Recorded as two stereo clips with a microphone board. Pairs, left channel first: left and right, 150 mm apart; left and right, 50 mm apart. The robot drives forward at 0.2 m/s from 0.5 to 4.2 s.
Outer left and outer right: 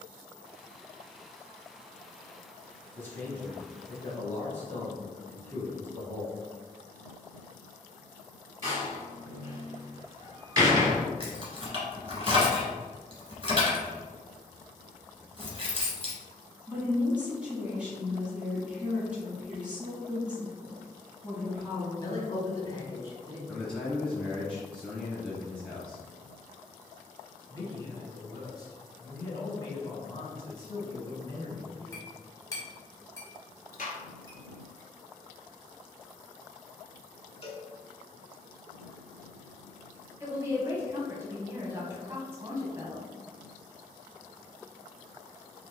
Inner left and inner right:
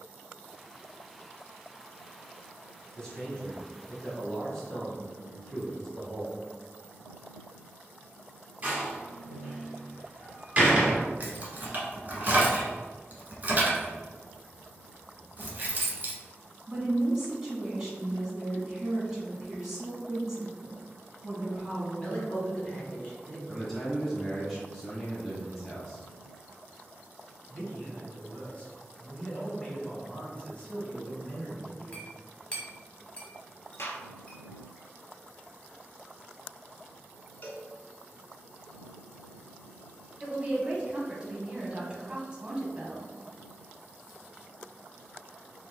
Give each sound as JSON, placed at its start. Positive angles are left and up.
{"t": 3.0, "sound": "a man speaking", "side_deg": 10, "distance_m": 1.1}
{"t": 8.6, "sound": "a door slam", "side_deg": -25, "distance_m": 1.6}
{"t": 11.2, "sound": "keys jangling", "side_deg": -35, "distance_m": 1.3}
{"t": 16.7, "sound": "a woman speaking", "side_deg": -10, "distance_m": 1.4}
{"t": 22.0, "sound": "a man speaking", "side_deg": 25, "distance_m": 1.0}
{"t": 23.5, "sound": "a man speaking", "side_deg": 5, "distance_m": 1.7}
{"t": 27.5, "sound": "a man speaking", "side_deg": 25, "distance_m": 1.2}
{"t": 31.9, "sound": "a clink", "side_deg": 25, "distance_m": 1.0}
{"t": 33.8, "sound": "a gunshot", "side_deg": 65, "distance_m": 0.6}
{"t": 37.4, "sound": "a cowbell", "side_deg": 40, "distance_m": 0.7}
{"t": 40.2, "sound": "a woman speaking", "side_deg": -15, "distance_m": 1.3}